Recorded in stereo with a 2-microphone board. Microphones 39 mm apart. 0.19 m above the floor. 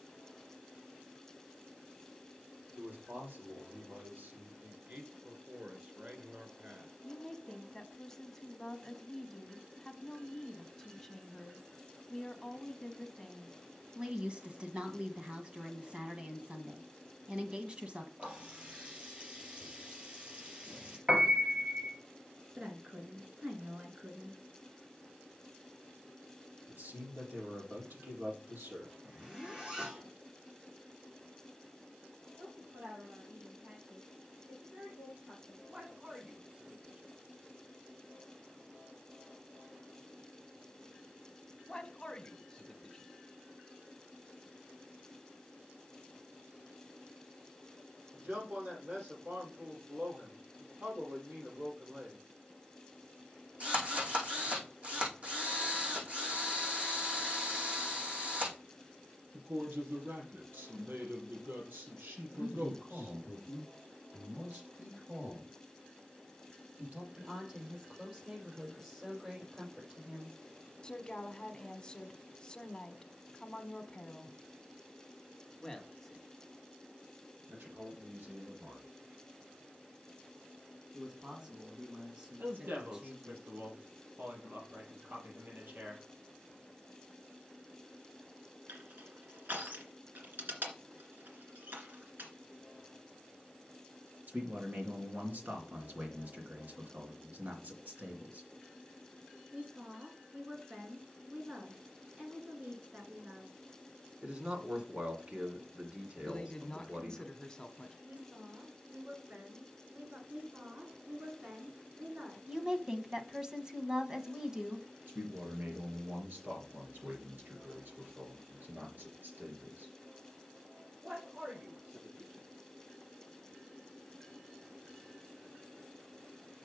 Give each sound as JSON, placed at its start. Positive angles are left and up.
{"t": 2.8, "sound": "a man speaking", "side_deg": -75, "distance_m": 5.5}
{"t": 4.6, "sound": "a man speaking", "side_deg": -40, "distance_m": 2.5}
{"t": 7.0, "sound": "a woman speaking", "side_deg": 10, "distance_m": 1.2}
{"t": 13.9, "sound": "a woman speaking", "side_deg": -30, "distance_m": 1.8}
{"t": 18.2, "sound": "a running tap", "side_deg": -30, "distance_m": 3.0}
{"t": 21.1, "sound": "a piano", "side_deg": -25, "distance_m": 1.7}
{"t": 22.6, "sound": "a woman speaking", "side_deg": -45, "distance_m": 2.5}
{"t": 26.7, "sound": "a man speaking", "side_deg": -80, "distance_m": 5.5}
{"t": 29.0, "sound": "a zipper", "side_deg": -25, "distance_m": 3.0}
{"t": 32.4, "sound": "a woman speaking", "side_deg": -60, "distance_m": 5.0}
{"t": 35.7, "sound": "a man speaking", "side_deg": -25, "distance_m": 1.9}
{"t": 41.7, "sound": "a man speaking", "side_deg": 15, "distance_m": 1.5}
{"t": 48.1, "sound": "a man speaking", "side_deg": -55, "distance_m": 6.0}
{"t": 53.6, "sound": "a drill", "side_deg": -35, "distance_m": 4.5}
{"t": 59.3, "sound": "a man speaking", "side_deg": -70, "distance_m": 4.5}
{"t": 62.3, "sound": "a man speaking", "side_deg": -45, "distance_m": 5.5}
{"t": 67.1, "sound": "a woman speaking", "side_deg": -25, "distance_m": 5.0}
{"t": 70.8, "sound": "a woman speaking", "side_deg": 20, "distance_m": 1.1}
{"t": 75.6, "sound": "a man speaking", "side_deg": 10, "distance_m": 1.2}
{"t": 77.5, "sound": "a man speaking", "side_deg": -55, "distance_m": 6.5}
{"t": 80.9, "sound": "a man speaking", "side_deg": -30, "distance_m": 1.6}
{"t": 82.4, "sound": "a man speaking", "side_deg": -60, "distance_m": 5.0}
{"t": 88.7, "sound": "crushing", "side_deg": -60, "distance_m": 2.5}
{"t": 94.3, "sound": "a man speaking", "side_deg": -50, "distance_m": 2.5}
{"t": 99.5, "sound": "a woman speaking", "side_deg": -40, "distance_m": 3.0}
{"t": 104.2, "sound": "a man speaking", "side_deg": -35, "distance_m": 2.0}
{"t": 106.2, "sound": "a woman speaking", "side_deg": 20, "distance_m": 1.2}
{"t": 108.0, "sound": "a woman speaking", "side_deg": -40, "distance_m": 2.5}
{"t": 110.3, "sound": "a woman speaking", "side_deg": -45, "distance_m": 2.5}
{"t": 112.5, "sound": "a woman speaking", "side_deg": -20, "distance_m": 1.1}
{"t": 115.1, "sound": "a man speaking", "side_deg": -55, "distance_m": 4.0}
{"t": 121.0, "sound": "a man speaking", "side_deg": -55, "distance_m": 4.5}